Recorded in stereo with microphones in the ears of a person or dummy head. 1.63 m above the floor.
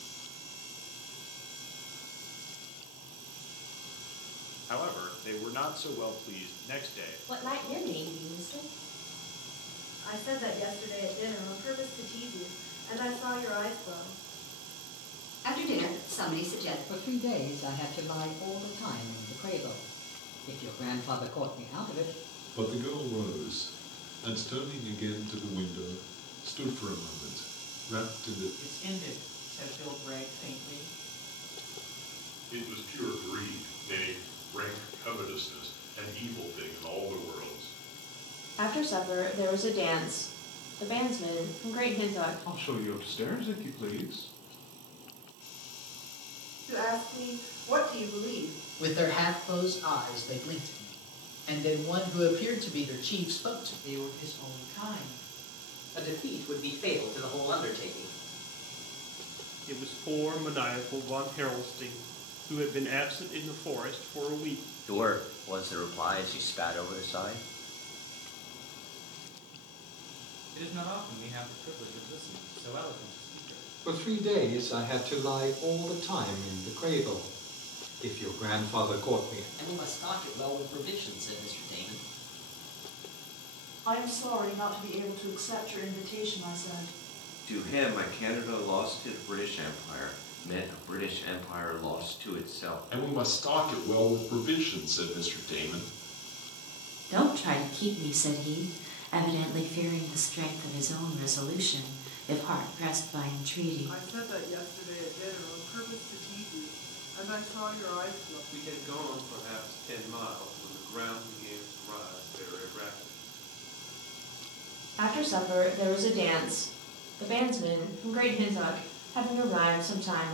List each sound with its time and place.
4.7 s a man speaking: 50° left (ahead or behind), 0.7 m
7.3 s a woman speaking: 45° left (ahead or behind), 2.5 m
10.0 s a woman speaking: 65° left (ahead or behind), 1.3 m
15.4 s a woman speaking: 65° left (ahead or behind), 2 m
16.9 s a man speaking: 60° left (ahead or behind), 0.7 m
22.6 s a man speaking: centre (ahead or behind), 1.5 m
28.6 s a man speaking: 5° right (ahead or behind), 1.8 m
32.5 s a man speaking: 35° right (ahead or behind), 2.5 m
38.6 s a woman speaking: 20° left (ahead or behind), 1.0 m
42.5 s a man speaking: 30° left (ahead or behind), 0.7 m
46.7 s a woman speaking: 60° right (ahead or behind), 2.5 m
48.8 s a man speaking: 75° left (ahead or behind), 1.7 m
53.8 s a woman speaking: 60° right (ahead or behind), 0.9 m
55.9 s a man speaking: 20° left (ahead or behind), 1.8 m
59.7 s a man speaking: centre (ahead or behind), 0.8 m
64.9 s a man speaking: 10° left (ahead or behind), 0.7 m
70.5 s a man speaking: 50° right (ahead or behind), 0.5 m
73.8 s a man speaking: centre (ahead or behind), 1.4 m
79.6 s a man speaking: 75° left (ahead or behind), 1.5 m
83.8 s a woman speaking: 55° right (ahead or behind), 2.5 m
87.5 s a man speaking: 60° left (ahead or behind), 1.0 m
92.9 s a man speaking: 85° left, 1.6 m
97.1 s a woman speaking: 60° right (ahead or behind), 1.1 m
103.8 s a woman speaking: 75° left (ahead or behind), 1.0 m
108.5 s a man speaking: 15° right (ahead or behind), 1.1 m
115.0 s a woman speaking: 30° right (ahead or behind), 1.2 m